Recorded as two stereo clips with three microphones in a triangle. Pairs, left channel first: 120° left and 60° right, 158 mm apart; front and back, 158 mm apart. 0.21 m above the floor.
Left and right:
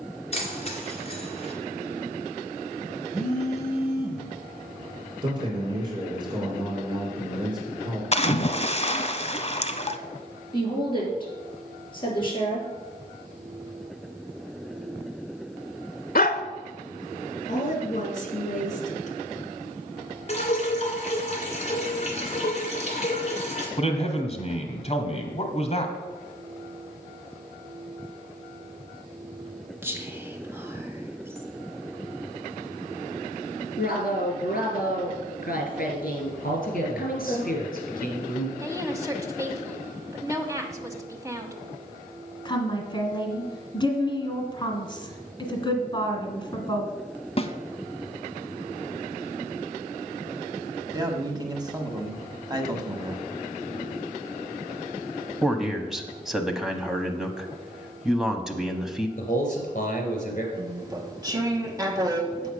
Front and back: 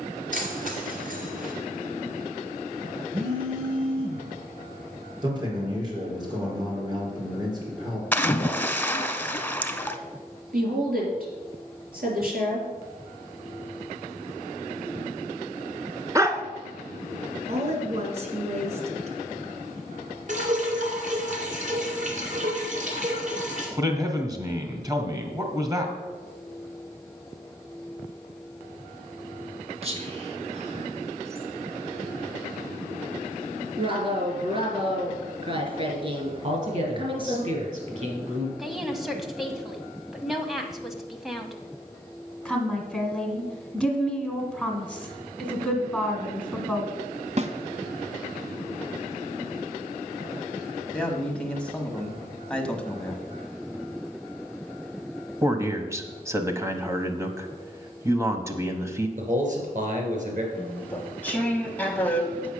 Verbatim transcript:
Nothing unusual is going on now from the next house. Behold it, said the sheriff. All at once he raised it. What in heaven's name? Tell me, what was that? Bravo, bravo, cried Fred again. Altogether, coming spirits became blue. Diana searched faithfully, but no axe was to be found. Come, my fair lady, give me your promise. It's a good bargain for both. They are meeting in some room. I don't know where. Poor dears, said the kind-hearted Nook. You long to be in the feet. The whole supply was a bit cheering apple.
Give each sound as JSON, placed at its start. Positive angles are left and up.
{"t": 0.3, "sound": "keys jangling", "azimuth_deg": 165, "distance_m": 2.0}
{"t": 3.1, "sound": "a phone buzzing", "azimuth_deg": -155, "distance_m": 4.0}
{"t": 5.2, "sound": "a man speaking", "azimuth_deg": -120, "distance_m": 4.0}
{"t": 8.1, "sound": "a splash", "azimuth_deg": 80, "distance_m": 0.8}
{"t": 10.5, "sound": "a woman speaking", "azimuth_deg": 175, "distance_m": 4.0}
{"t": 16.1, "sound": "a dog barking", "azimuth_deg": 115, "distance_m": 0.8}
{"t": 17.5, "sound": "a woman speaking", "azimuth_deg": 145, "distance_m": 2.0}
{"t": 20.3, "sound": "dripping", "azimuth_deg": 160, "distance_m": 2.5}
{"t": 23.8, "sound": "a man speaking", "azimuth_deg": 130, "distance_m": 1.7}
{"t": 29.8, "sound": "whispering", "azimuth_deg": -135, "distance_m": 2.0}
{"t": 33.8, "sound": "a woman speaking", "azimuth_deg": 135, "distance_m": 3.0}
{"t": 36.4, "sound": "a man speaking", "azimuth_deg": 145, "distance_m": 3.5}
{"t": 38.6, "sound": "a woman speaking", "azimuth_deg": -95, "distance_m": 1.3}
{"t": 42.5, "sound": "a woman speaking", "azimuth_deg": 95, "distance_m": 1.6}
{"t": 47.4, "sound": "a snare drum", "azimuth_deg": 155, "distance_m": 0.8}
{"t": 50.9, "sound": "a man speaking", "azimuth_deg": -75, "distance_m": 1.4}
{"t": 55.4, "sound": "a man speaking", "azimuth_deg": -145, "distance_m": 1.0}
{"t": 59.2, "sound": "a man speaking", "azimuth_deg": 150, "distance_m": 3.0}
{"t": 60.5, "sound": "chewing", "azimuth_deg": -65, "distance_m": 1.2}